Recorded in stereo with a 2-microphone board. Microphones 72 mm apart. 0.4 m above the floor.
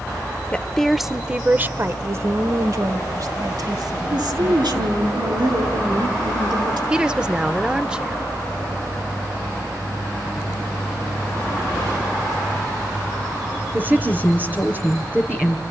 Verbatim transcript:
That fierce and feverish fight was the only enjoyment which the artiste could snatch from her. Peters was now in an armchair. The citizens told him that the Emperor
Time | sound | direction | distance
0.5 | a woman speaking | 15° left (ahead or behind) | 0.9 m
4.1 | a woman speaking | 75° right (ahead or behind) | 6 m
6.9 | a woman speaking | 10° right (ahead or behind) | 0.8 m
13.7 | a woman speaking | 25° right (ahead or behind) | 6 m